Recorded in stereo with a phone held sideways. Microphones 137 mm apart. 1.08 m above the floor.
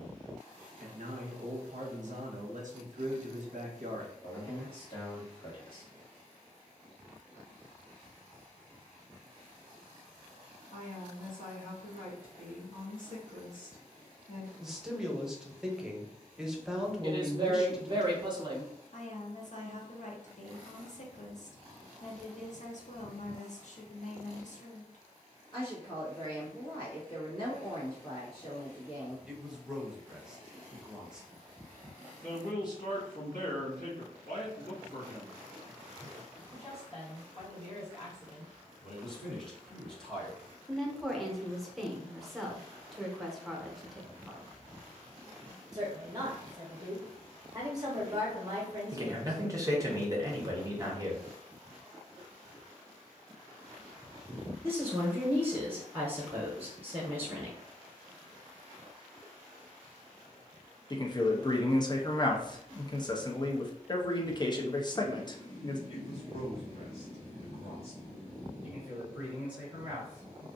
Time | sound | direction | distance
0.8 | a man speaking | 60° right (ahead or behind) | 0.8 m
4.2 | a man speaking | 35° left (ahead or behind) | 1.4 m
10.7 | a woman speaking | 65° left (ahead or behind) | 1.5 m
14.6 | a man speaking | 5° right (ahead or behind) | 0.6 m
17.0 | a woman speaking | 30° right (ahead or behind) | 0.9 m
18.9 | a woman speaking | 60° left (ahead or behind) | 0.7 m
25.5 | a woman speaking | 35° left (ahead or behind) | 1.3 m
29.3 | a man speaking | 5° right (ahead or behind) | 0.7 m
32.2 | a man speaking | 75° left (ahead or behind) | 1.6 m
36.5 | a woman speaking | 45° left (ahead or behind) | 1.4 m
38.8 | a man speaking | 5° left (ahead or behind) | 1.2 m
40.7 | a woman speaking | centre (ahead or behind) | 0.7 m
45.7 | a woman speaking | 25° right (ahead or behind) | 0.7 m
48.9 | a man speaking | 25° right (ahead or behind) | 0.7 m
54.6 | a woman speaking | 15° right (ahead or behind) | 0.6 m
60.9 | a man speaking | 30° left (ahead or behind) | 0.6 m
65.9 | a man speaking | 40° left (ahead or behind) | 1.5 m
68.6 | a man speaking | 10° right (ahead or behind) | 1.3 m